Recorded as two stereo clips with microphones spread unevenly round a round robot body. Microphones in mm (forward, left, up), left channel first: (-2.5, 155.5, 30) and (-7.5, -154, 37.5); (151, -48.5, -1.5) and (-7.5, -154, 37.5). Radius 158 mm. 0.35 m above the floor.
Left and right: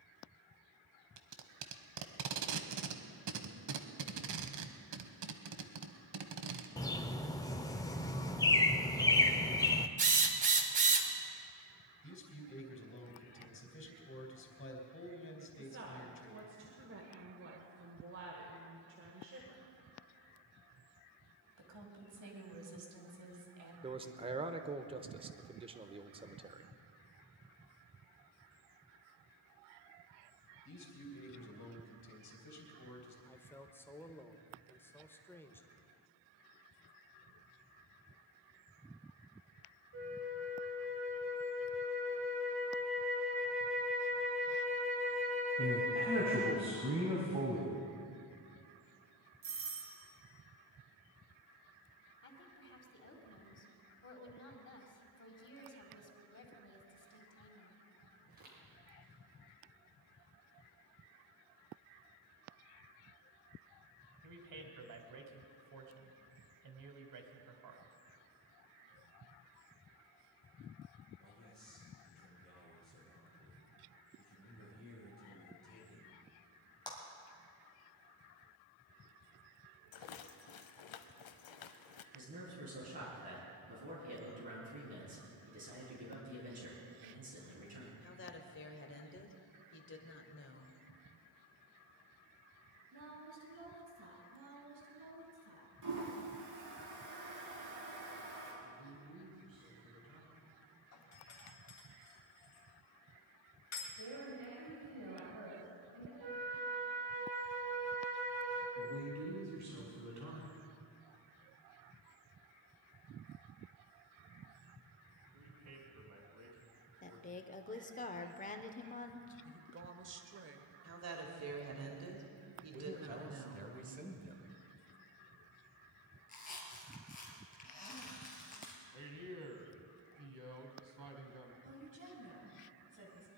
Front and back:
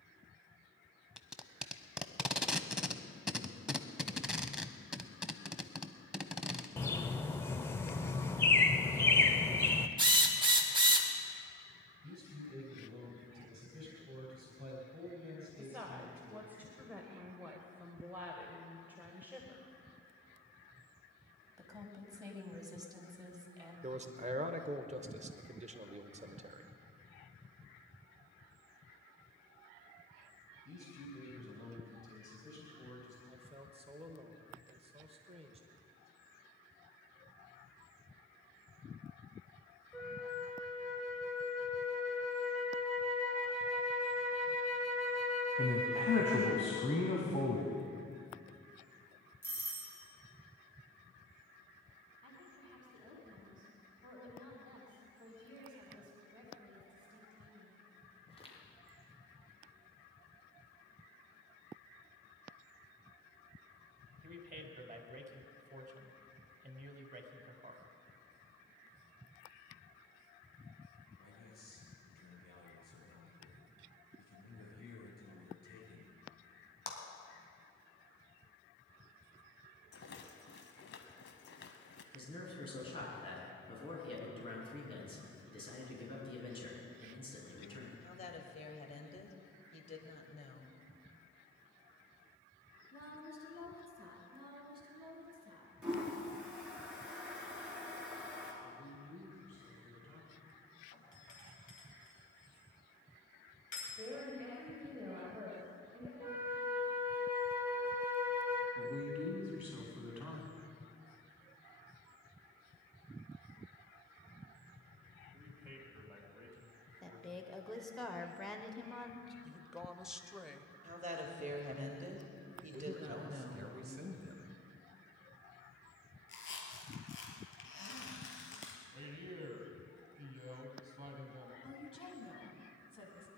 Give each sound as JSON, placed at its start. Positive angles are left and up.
{"t": 1.2, "sound": "tape being pulled", "azimuth_deg": -55, "distance_m": 1.0}
{"t": 6.8, "sound": "a bird", "azimuth_deg": 30, "distance_m": 0.6}
{"t": 10.0, "sound": "a drill", "azimuth_deg": -90, "distance_m": 1.5}
{"t": 12.0, "sound": "a man speaking", "azimuth_deg": 135, "distance_m": 2.5}
{"t": 15.6, "sound": "a woman speaking", "azimuth_deg": -55, "distance_m": 1.8}
{"t": 21.6, "sound": "a woman speaking", "azimuth_deg": -70, "distance_m": 2.5}
{"t": 23.8, "sound": "a man speaking", "azimuth_deg": -140, "distance_m": 0.8}
{"t": 30.6, "sound": "a man speaking", "azimuth_deg": 100, "distance_m": 2.5}
{"t": 33.2, "sound": "a man speaking", "azimuth_deg": 160, "distance_m": 0.9}
{"t": 39.9, "sound": "a flute", "azimuth_deg": -50, "distance_m": 2.0}
{"t": 45.6, "sound": "a man speaking", "azimuth_deg": -20, "distance_m": 2.5}
{"t": 49.4, "sound": "a doorbell", "azimuth_deg": -45, "distance_m": 6.0}
{"t": 52.2, "sound": "a woman speaking", "azimuth_deg": 135, "distance_m": 2.0}
{"t": 58.3, "sound": "footsteps", "azimuth_deg": -30, "distance_m": 5.0}
{"t": 64.2, "sound": "a man speaking", "azimuth_deg": -95, "distance_m": 2.0}
{"t": 71.2, "sound": "a man speaking", "azimuth_deg": 0, "distance_m": 6.0}
{"t": 76.9, "sound": "a clap", "azimuth_deg": 15, "distance_m": 2.5}
{"t": 79.9, "sound": "a rattle", "azimuth_deg": 70, "distance_m": 0.8}
{"t": 82.1, "sound": "a man speaking", "azimuth_deg": -25, "distance_m": 5.0}
{"t": 88.0, "sound": "a woman speaking", "azimuth_deg": 55, "distance_m": 1.5}
{"t": 92.9, "sound": "a woman speaking", "azimuth_deg": -45, "distance_m": 4.0}
{"t": 94.3, "sound": "a woman speaking", "azimuth_deg": -80, "distance_m": 3.5}
{"t": 95.8, "sound": "a toilet flushing", "azimuth_deg": -60, "distance_m": 4.0}
{"t": 98.6, "sound": "a man speaking", "azimuth_deg": -50, "distance_m": 3.5}
{"t": 100.9, "sound": "a doorbell", "azimuth_deg": 65, "distance_m": 3.0}
{"t": 104.0, "sound": "a woman speaking", "azimuth_deg": -75, "distance_m": 4.5}
{"t": 106.2, "sound": "a flute", "azimuth_deg": -70, "distance_m": 3.5}
{"t": 108.8, "sound": "a man speaking", "azimuth_deg": -60, "distance_m": 3.5}
{"t": 115.3, "sound": "a man speaking", "azimuth_deg": -65, "distance_m": 2.5}
{"t": 117.0, "sound": "a woman speaking", "azimuth_deg": 90, "distance_m": 0.9}
{"t": 119.4, "sound": "a woman speaking", "azimuth_deg": -50, "distance_m": 1.2}
{"t": 120.8, "sound": "a woman speaking", "azimuth_deg": -95, "distance_m": 1.9}
{"t": 122.7, "sound": "a man speaking", "azimuth_deg": -145, "distance_m": 1.8}
{"t": 126.3, "sound": "a squeak", "azimuth_deg": 25, "distance_m": 3.0}
{"t": 128.9, "sound": "a man speaking", "azimuth_deg": -90, "distance_m": 3.0}
{"t": 131.6, "sound": "a woman speaking", "azimuth_deg": -25, "distance_m": 3.0}